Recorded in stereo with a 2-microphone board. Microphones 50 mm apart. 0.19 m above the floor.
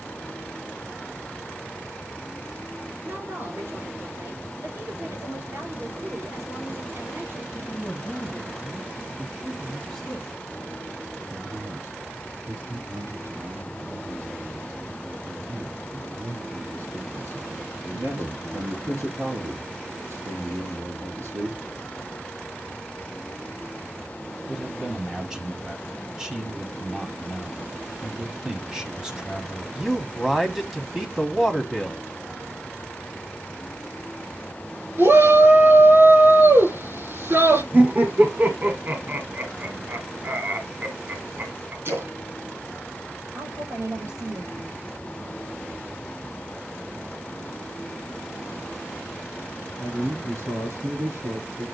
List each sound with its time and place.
3.0 s a woman speaking: 50° right (ahead or behind), 3.5 m
7.5 s a man speaking: 10° left (ahead or behind), 1.2 m
11.3 s a man speaking: 65° right (ahead or behind), 5.5 m
17.9 s a man speaking: 75° right (ahead or behind), 6 m
24.5 s a man speaking: 15° right (ahead or behind), 1.4 m
29.8 s a man speaking: 5° right (ahead or behind), 1.0 m
35.0 s a shout: 50° right (ahead or behind), 3.5 m
37.7 s laughter: 45° right (ahead or behind), 1.3 m
41.9 s a splash: 55° right (ahead or behind), 3 m
43.3 s a woman speaking: 65° right (ahead or behind), 5 m
49.8 s a man speaking: 70° right (ahead or behind), 5.5 m